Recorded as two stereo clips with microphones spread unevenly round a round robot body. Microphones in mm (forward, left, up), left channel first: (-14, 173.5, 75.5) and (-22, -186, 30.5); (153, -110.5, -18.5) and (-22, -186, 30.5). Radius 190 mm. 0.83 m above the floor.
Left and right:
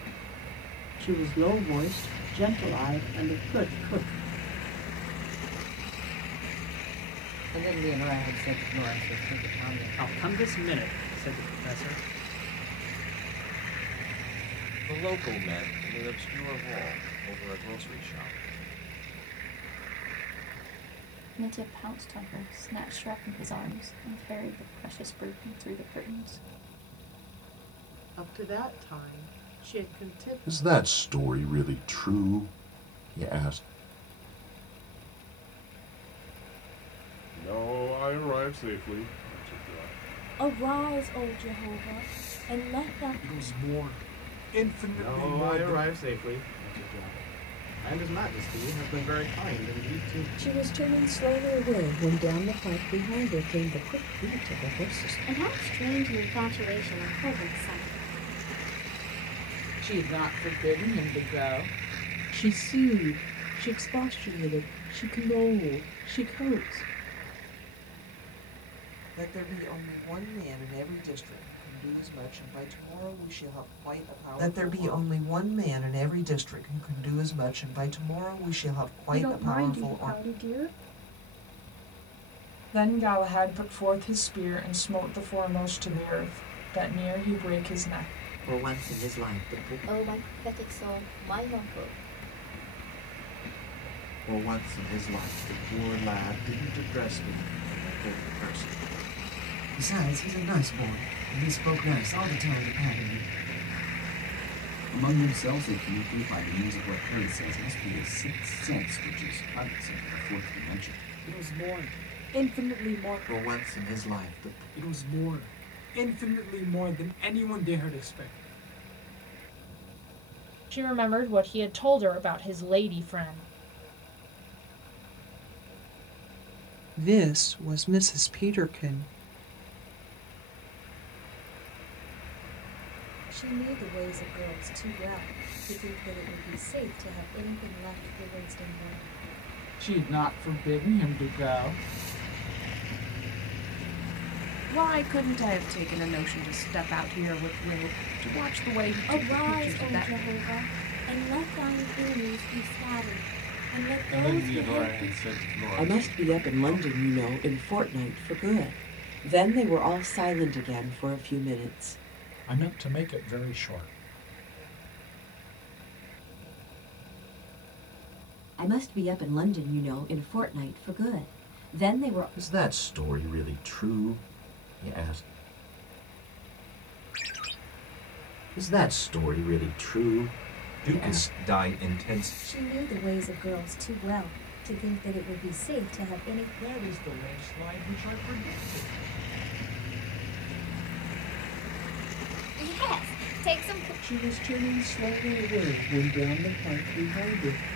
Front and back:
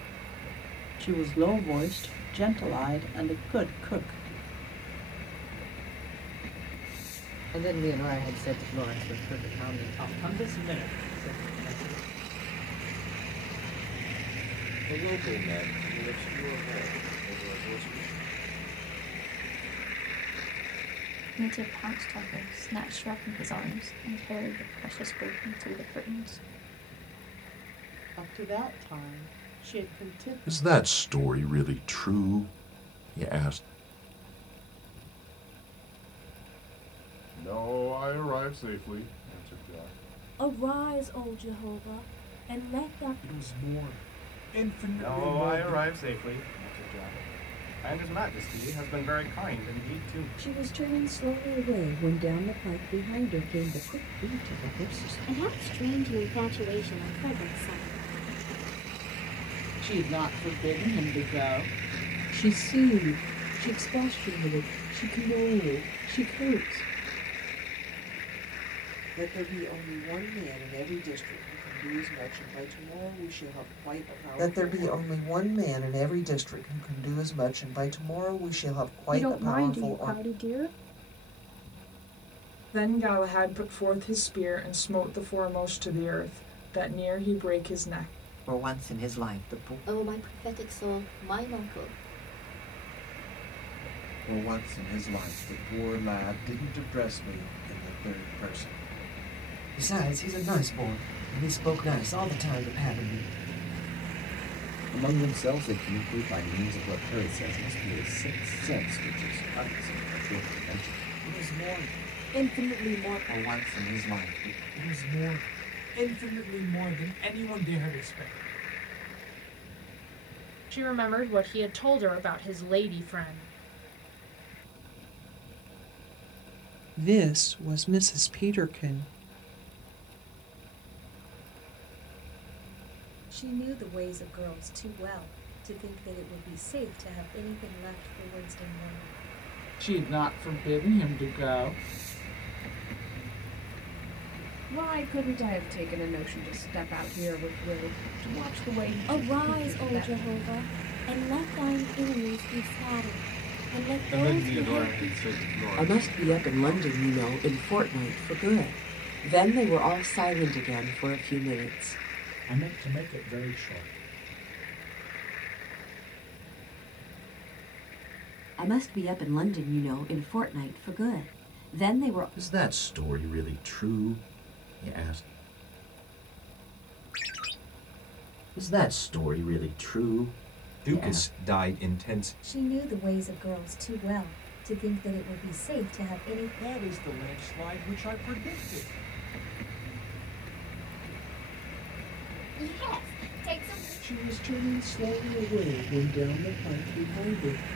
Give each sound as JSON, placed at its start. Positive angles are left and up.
{"t": 1.0, "sound": "a woman speaking", "azimuth_deg": -55, "distance_m": 1.6}
{"t": 7.5, "sound": "a man speaking", "azimuth_deg": -40, "distance_m": 1.0}
{"t": 10.0, "sound": "a man speaking", "azimuth_deg": 110, "distance_m": 0.5}
{"t": 14.8, "sound": "a man speaking", "azimuth_deg": -160, "distance_m": 0.8}
{"t": 21.4, "sound": "a woman speaking", "azimuth_deg": -50, "distance_m": 1.0}
{"t": 28.2, "sound": "a woman speaking", "azimuth_deg": -95, "distance_m": 0.9}
{"t": 30.5, "sound": "a man speaking", "azimuth_deg": -40, "distance_m": 0.7}
{"t": 37.4, "sound": "a man speaking", "azimuth_deg": 20, "distance_m": 0.8}
{"t": 40.4, "sound": "a woman speaking", "azimuth_deg": 10, "distance_m": 1.1}
{"t": 43.2, "sound": "a man speaking", "azimuth_deg": 45, "distance_m": 0.7}
{"t": 44.9, "sound": "a man speaking", "azimuth_deg": -50, "distance_m": 1.6}
{"t": 50.4, "sound": "a woman speaking", "azimuth_deg": 170, "distance_m": 0.7}
{"t": 55.3, "sound": "a woman speaking", "azimuth_deg": -5, "distance_m": 1.2}
{"t": 59.8, "sound": "a woman speaking", "azimuth_deg": -90, "distance_m": 1.0}
{"t": 62.3, "sound": "a woman speaking", "azimuth_deg": 0, "distance_m": 0.8}
{"t": 69.2, "sound": "a woman speaking", "azimuth_deg": -120, "distance_m": 1.1}
{"t": 74.4, "sound": "a woman speaking", "azimuth_deg": -40, "distance_m": 1.6}
{"t": 79.1, "sound": "a woman speaking", "azimuth_deg": -60, "distance_m": 1.5}
{"t": 82.7, "sound": "a woman speaking", "azimuth_deg": 10, "distance_m": 1.5}
{"t": 88.5, "sound": "a man speaking", "azimuth_deg": -50, "distance_m": 1.7}
{"t": 89.9, "sound": "a woman speaking", "azimuth_deg": -35, "distance_m": 1.4}
{"t": 94.3, "sound": "a man speaking", "azimuth_deg": 25, "distance_m": 0.8}
{"t": 99.8, "sound": "a man speaking", "azimuth_deg": -40, "distance_m": 1.6}
{"t": 104.9, "sound": "a man speaking", "azimuth_deg": 40, "distance_m": 1.4}
{"t": 111.3, "sound": "a man speaking", "azimuth_deg": -25, "distance_m": 1.1}
{"t": 113.3, "sound": "a man speaking", "azimuth_deg": 55, "distance_m": 1.3}
{"t": 114.8, "sound": "a man speaking", "azimuth_deg": 30, "distance_m": 1.4}
{"t": 120.7, "sound": "a woman speaking", "azimuth_deg": -155, "distance_m": 0.7}
{"t": 127.0, "sound": "a woman speaking", "azimuth_deg": -120, "distance_m": 0.5}
{"t": 133.3, "sound": "a woman speaking", "azimuth_deg": -125, "distance_m": 0.8}
{"t": 139.8, "sound": "a woman speaking", "azimuth_deg": -35, "distance_m": 1.7}
{"t": 144.7, "sound": "a woman speaking", "azimuth_deg": 150, "distance_m": 0.7}
{"t": 149.1, "sound": "a woman speaking", "azimuth_deg": -90, "distance_m": 0.8}
{"t": 154.1, "sound": "a man speaking", "azimuth_deg": -40, "distance_m": 1.1}
{"t": 155.8, "sound": "a woman speaking", "azimuth_deg": -25, "distance_m": 1.0}
{"t": 162.5, "sound": "a man speaking", "azimuth_deg": 115, "distance_m": 0.9}
{"t": 168.6, "sound": "a woman speaking", "azimuth_deg": -45, "distance_m": 1.8}
{"t": 172.4, "sound": "a man speaking", "azimuth_deg": -120, "distance_m": 1.2}
{"t": 177.1, "sound": "a ringtone", "azimuth_deg": 15, "distance_m": 1.1}
{"t": 178.6, "sound": "a man speaking", "azimuth_deg": 35, "distance_m": 1.0}
{"t": 180.8, "sound": "a man speaking", "azimuth_deg": 20, "distance_m": 1.5}
{"t": 182.4, "sound": "a woman speaking", "azimuth_deg": 25, "distance_m": 1.6}
{"t": 186.6, "sound": "a man speaking", "azimuth_deg": -45, "distance_m": 1.7}
{"t": 192.6, "sound": "a woman speaking", "azimuth_deg": 100, "distance_m": 0.9}
{"t": 194.0, "sound": "a woman speaking", "azimuth_deg": 15, "distance_m": 1.3}